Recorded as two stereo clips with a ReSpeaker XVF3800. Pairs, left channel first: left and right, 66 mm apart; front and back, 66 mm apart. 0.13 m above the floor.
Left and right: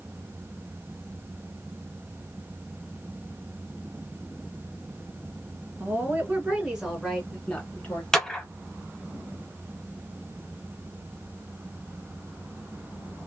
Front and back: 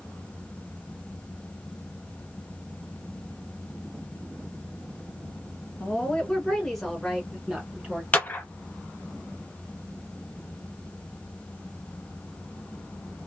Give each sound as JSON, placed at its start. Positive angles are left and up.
{"t": 5.8, "sound": "a woman speaking", "azimuth_deg": -65, "distance_m": 2.0}
{"t": 8.1, "sound": "a clap", "azimuth_deg": 20, "distance_m": 1.3}